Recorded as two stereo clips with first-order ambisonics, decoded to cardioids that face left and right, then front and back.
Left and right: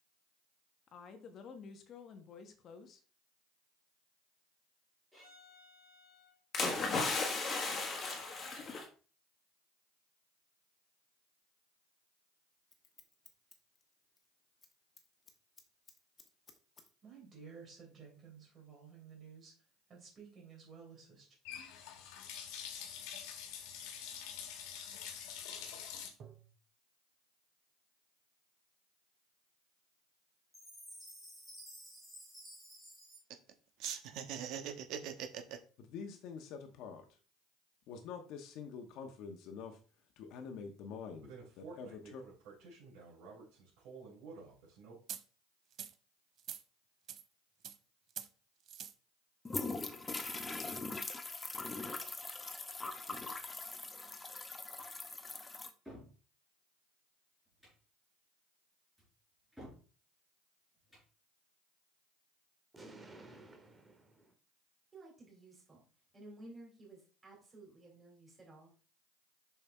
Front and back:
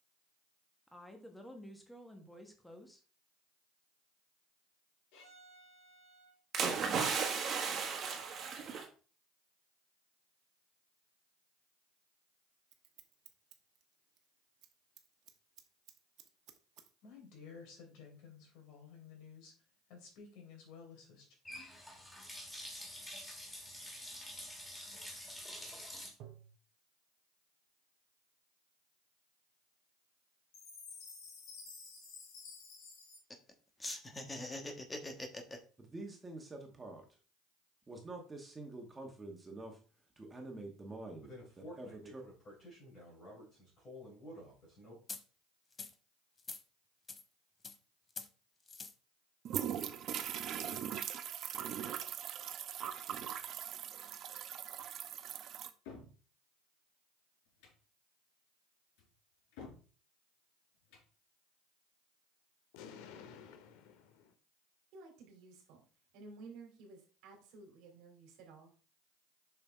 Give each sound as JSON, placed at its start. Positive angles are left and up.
{"t": 0.9, "sound": "a woman speaking", "azimuth_deg": 85, "distance_m": 1.0}
{"t": 5.1, "sound": "a violin", "azimuth_deg": -5, "distance_m": 4.5}
{"t": 6.5, "sound": "a splash", "azimuth_deg": 140, "distance_m": 1.4}
{"t": 12.7, "sound": "scissors", "azimuth_deg": 155, "distance_m": 1.0}
{"t": 17.0, "sound": "a woman speaking", "azimuth_deg": -25, "distance_m": 3.0}
{"t": 21.4, "sound": "a running tap", "azimuth_deg": 80, "distance_m": 1.7}
{"t": 26.2, "sound": "tapping", "azimuth_deg": -140, "distance_m": 0.8}
{"t": 30.5, "sound": "a chime", "azimuth_deg": -5, "distance_m": 5.0}
{"t": 33.3, "sound": "laughter", "azimuth_deg": -80, "distance_m": 1.0}
{"t": 35.8, "sound": "a man speaking", "azimuth_deg": 105, "distance_m": 1.1}
{"t": 41.2, "sound": "a man speaking", "azimuth_deg": -65, "distance_m": 3.0}
{"t": 45.1, "sound": "a dropped coin", "azimuth_deg": -65, "distance_m": 0.6}
{"t": 49.5, "sound": "a toilet flushing", "azimuth_deg": 160, "distance_m": 0.6}
{"t": 55.9, "sound": "a cupboard door", "azimuth_deg": 0, "distance_m": 4.5}
{"t": 62.7, "sound": "an explosion", "azimuth_deg": -10, "distance_m": 0.9}
{"t": 64.9, "sound": "a woman speaking", "azimuth_deg": -165, "distance_m": 2.5}